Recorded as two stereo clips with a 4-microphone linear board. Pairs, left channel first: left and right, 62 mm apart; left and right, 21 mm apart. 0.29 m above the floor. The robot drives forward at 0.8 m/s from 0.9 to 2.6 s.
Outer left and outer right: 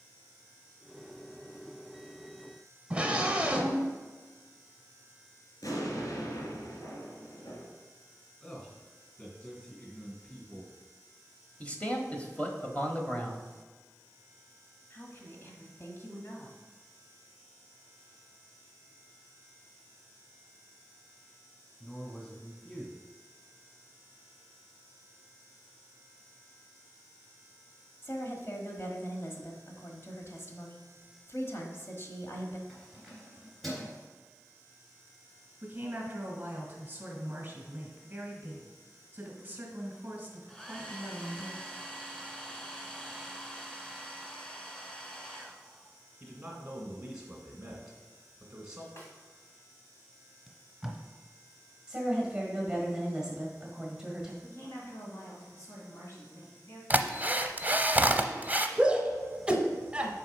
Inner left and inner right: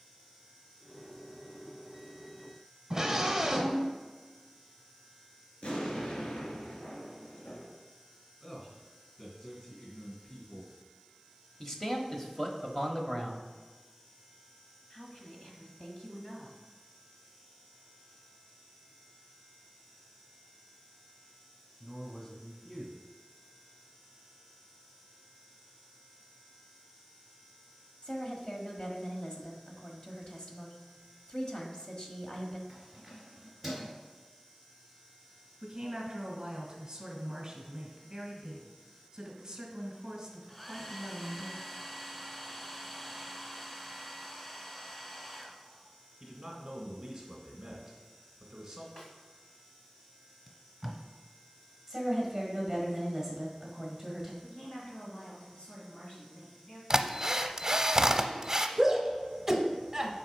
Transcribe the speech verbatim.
Ugh, the dirty, ignorant people. He stamped his foot upon the ground. How can I ever thank you enough? Nor was it with you. Sarah had fared no better than Elizabeth, according to her testimony. Three times, said she, I have been... We came after a while to a sort of marshy lake, very big, so that the circling forest looked quite low and dark. He did not know in the least what they meant, but there was something... Sarah had fared no better than Elizabeth, according to her testimony. We came after a while to a sort of marshy lake, very...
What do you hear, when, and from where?
2.9 s a scream: 20° right (ahead or behind), 1.0 m
5.6 s an explosion: 70° left (ahead or behind), 1.8 m
8.4 s a man speaking: 25° left (ahead or behind), 3 m
11.6 s a man speaking: 20° left (ahead or behind), 1.0 m
14.9 s a woman speaking: 40° left (ahead or behind), 1.5 m
21.8 s a man speaking: 25° left (ahead or behind), 2.5 m
28.0 s a woman speaking: 40° left (ahead or behind), 1.1 m
32.7 s keys jangling: centre (ahead or behind), 3 m
35.6 s a woman speaking: 30° right (ahead or behind), 1.8 m
40.5 s a hair dryer: 15° left (ahead or behind), 1.0 m
46.2 s a man speaking: 15° right (ahead or behind), 2 m
49.0 s a snare drum: 45° left (ahead or behind), 1.6 m
50.5 s tape being pulled: centre (ahead or behind), 1.2 m
51.9 s a woman speaking: 15° right (ahead or behind), 1.6 m
54.4 s a woman speaking: 50° left (ahead or behind), 2.5 m
56.9 s a drill: 25° right (ahead or behind), 0.5 m
58.8 s a shout: 15° right (ahead or behind), 0.9 m